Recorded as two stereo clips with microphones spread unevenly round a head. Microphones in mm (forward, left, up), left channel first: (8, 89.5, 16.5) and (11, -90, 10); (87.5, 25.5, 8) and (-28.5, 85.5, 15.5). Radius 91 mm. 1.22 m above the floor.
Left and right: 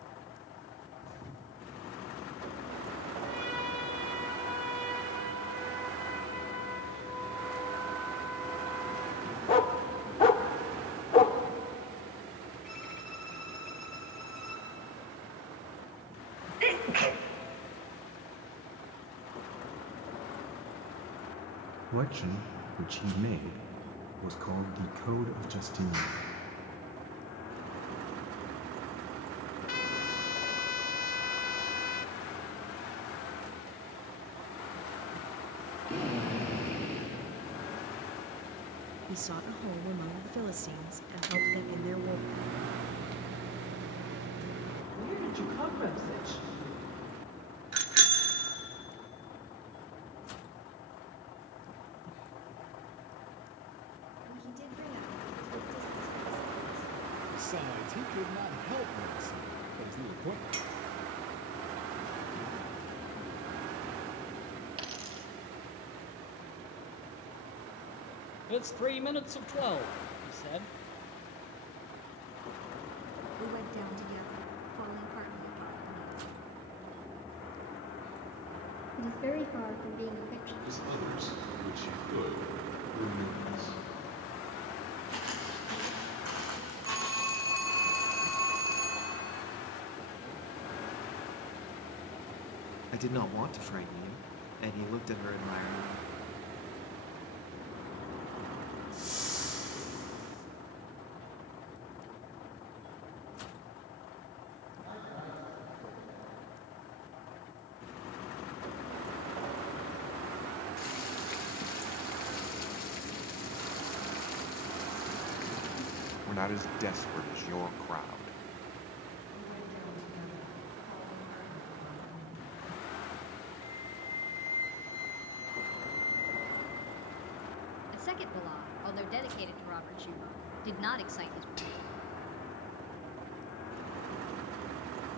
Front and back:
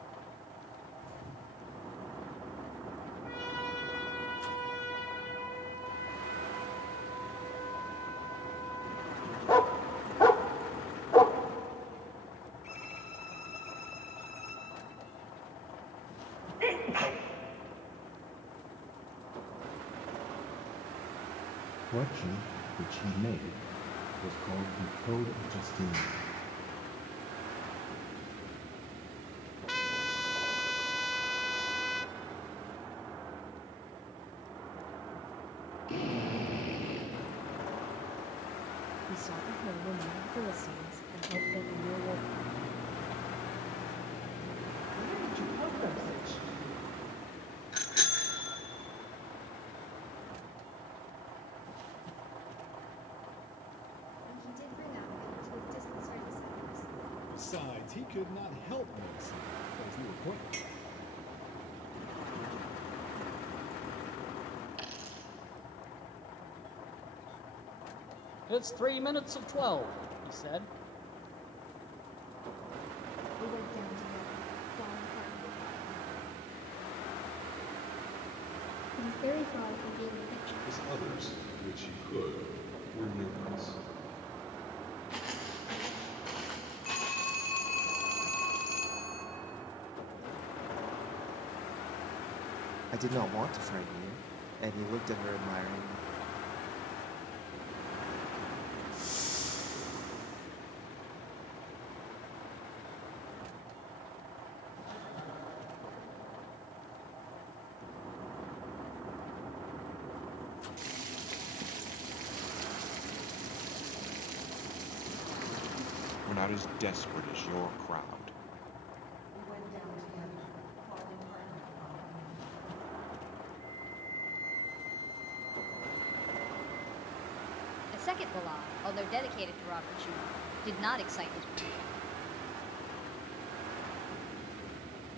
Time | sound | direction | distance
1.0 | a thud | 15° right | 4.5 m
3.2 | a trumpet | 65° right | 10 m
9.5 | a dog barking | 35° left | 1.4 m
12.6 | a violin | straight ahead | 4.5 m
16.6 | a sneeze | 130° right | 1.3 m
21.9 | a man speaking | 100° right | 0.8 m
25.9 | a clap | 160° right | 5.5 m
29.7 | a trumpet | 60° left | 0.7 m
35.9 | a drill | 30° right | 8.5 m
39.1 | a woman speaking | 120° right | 0.5 m
41.2 | a microwave | 75° right | 0.5 m
44.9 | a woman speaking | 160° right | 5 m
47.7 | a bicycle bell | 95° right | 2 m
54.2 | a woman speaking | 35° right | 3 m
57.3 | a man speaking | 50° right | 0.9 m
60.5 | a clink | 150° right | 1.0 m
64.8 | a dropped coin | 150° right | 1.2 m
68.5 | a man speaking | 35° left | 0.6 m
73.4 | a woman speaking | 90° right | 2 m
79.0 | a woman speaking | 10° left | 1.6 m
80.7 | a man speaking | 95° right | 4.5 m
85.1 | footsteps | 105° right | 5.5 m
86.9 | a phone ringing | 15° right | 4.5 m
92.9 | a man speaking | 90° left | 0.7 m
98.9 | a whoosh | straight ahead | 3 m
104.8 | a woman speaking | 35° right | 7 m
110.8 | boiling | 135° left | 1.3 m
116.3 | a man speaking | 15° left | 0.7 m
119.3 | a woman speaking | 85° right | 9 m
123.6 | a flute | 145° right | 6.5 m
127.9 | a woman speaking | 65° left | 0.7 m
131.6 | whispering | 75° left | 1.2 m